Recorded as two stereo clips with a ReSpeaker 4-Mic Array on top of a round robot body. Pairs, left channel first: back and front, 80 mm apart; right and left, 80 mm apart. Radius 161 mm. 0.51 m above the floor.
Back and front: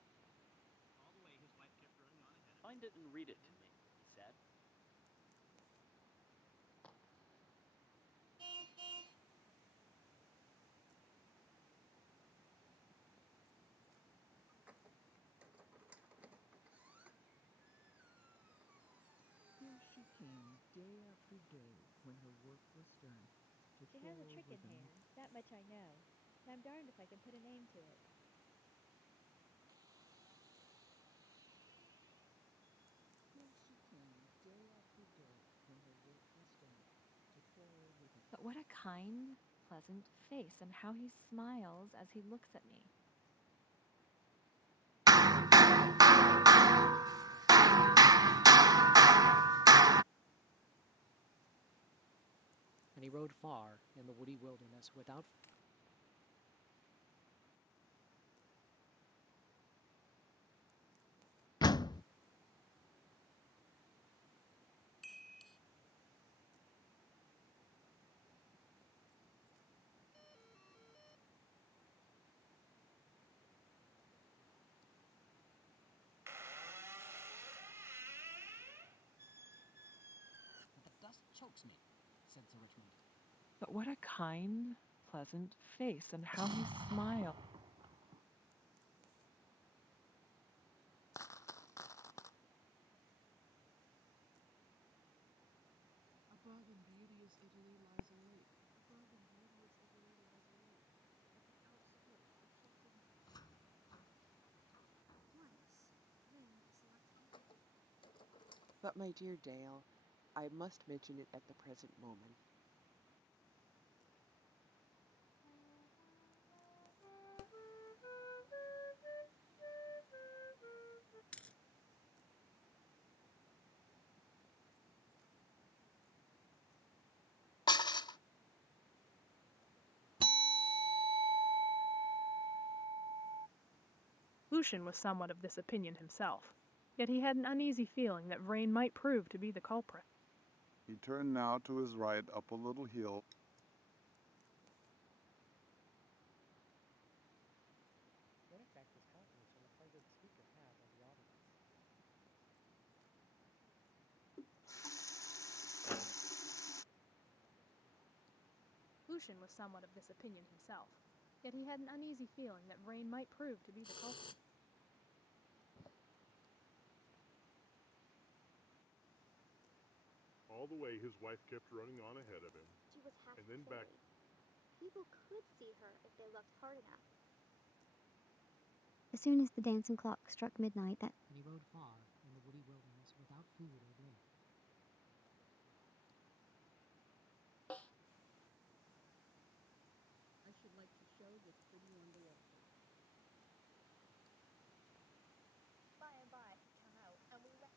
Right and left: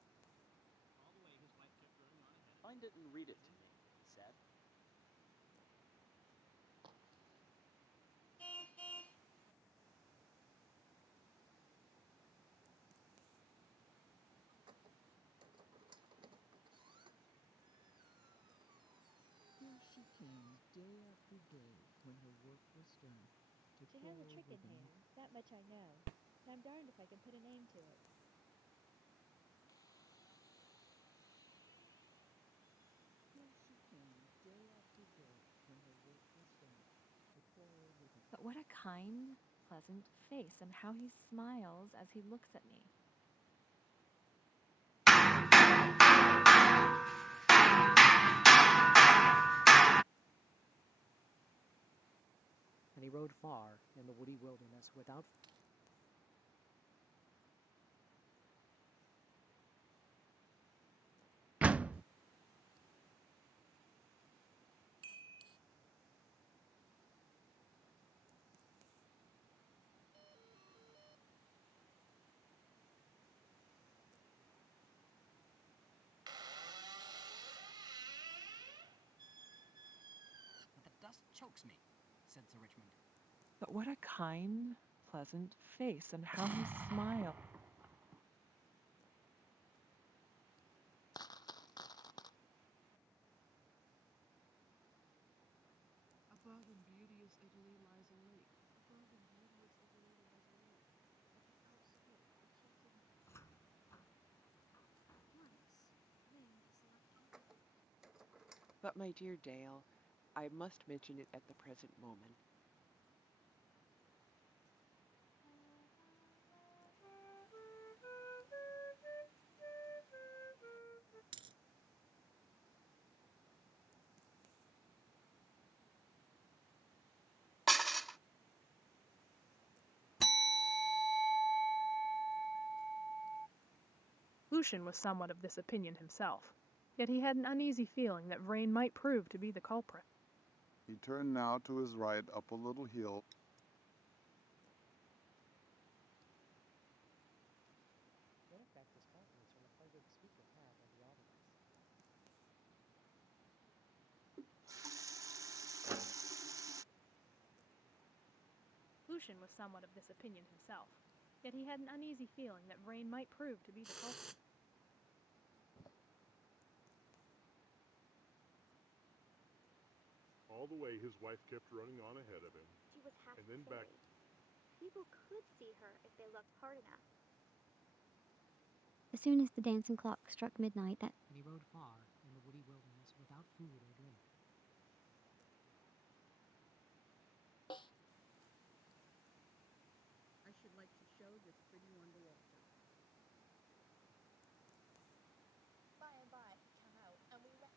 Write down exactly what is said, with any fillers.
Find it and read it to me, he said. Here she came, day after day, when her work was done. She has a trick in hand, that much I know, and I'm darned if I can put a name to it. Here she came, day after day, when her work was done, to quarrel with him. But what a kind, pleasant face, and how he smiles as he looks at me. And he rode far in the woody wilderness without But the dust chokes me, said Sir Richmond. But what a kind, pleasant face, and how he smiled. Above in beauteous Italy lies a lake. Above in beauteous Italy lies a lake. At the outskirts of such a place, name selected. But my dear Dale, I must mention it at the present moment. Lucian was somewhat of this opinion himself, yet he had an uneasy feeling that Vrain might prove to be the culprit. He turned now to his right up a little hill. What effect his countenance on the parted speaker had on the audience. Lucian was somewhat of this opinion himself, yet he had an uneasy feeling that Vrain might prove to be the culprit. All the way his wife kept running on ahead of him. She was half and then back. People could see her if they looked hard enough. As soon as the dancing clock struck midnight, that and he rode far in the woody wilderness without food or drink. I should like to show this pretty one to Walter. By and by he'd come out, and we met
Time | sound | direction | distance
1.0 | a man speaking | 95° left | ?
2.6 | a man speaking | 115° right | ?
6.8 | a crack | 105° left | ?
8.4 | a car horn | 15° right | ?
14.5 | a squeak | 70° left | ?
19.6 | a woman speaking | 120° right | ?
23.9 | a woman speaking | 115° left | ?
29.7 | a squeak | 45° right | ?
33.3 | a woman speaking | 35° left | ?
38.3 | a woman speaking | 130° right | ?
45.1 | hammering | 5° right | ?
53.0 | a man speaking | 90° right | ?
55.4 | a dropped coin | 120° left | ?
61.6 | a door slam | 160° left | ?
65.0 | a chime | 90° left | ?
70.1 | a doorbell | 100° left | ?
76.3 | a squeak | 55° left | ?
80.8 | a man speaking | 170° left | ?
83.6 | a woman speaking | 130° left | ?
86.3 | an explosion | 20° left | ?
91.1 | a dropped coin | 130° right | ?
96.3 | a woman speaking | 10° left | ?
98.8 | a woman speaking | 60° left | ?
103.1 | a cupboard door | 145° right | ?
105.3 | a woman speaking | 50° right | ?
107.2 | a squeak | 175° left | ?
108.8 | a woman speaking | 15° right | ?
115.4 | a flute | 145° right | ?
121.3 | a dropped coin | 105° left | ?
127.7 | dishes clattering | straight behind | ?
130.2 | a bell | straight ahead | ?
134.5 | a woman speaking | 130° right | ?
140.9 | a man speaking | 50° right | ?
143.3 | scissors | 45° left | ?
148.5 | a man speaking | 60° left | ?
154.4 | a running tap | 135° left | ?
155.8 | a microwave | 130° left | ?
159.1 | a woman speaking | 150° right | ?
163.8 | a hiss | 175° left | ?
165.8 | a door slam | 135° right | ?
170.5 | a man speaking | 125° left | ?
172.9 | a woman speaking | 30° left | ?
179.1 | a woman speaking | 150° left | ?
181.3 | a man speaking | 10° right | ?
187.7 | a snare drum | 110° right | ?
190.4 | a woman speaking | 10° right | ?
196.0 | a woman speaking | 50° left | ?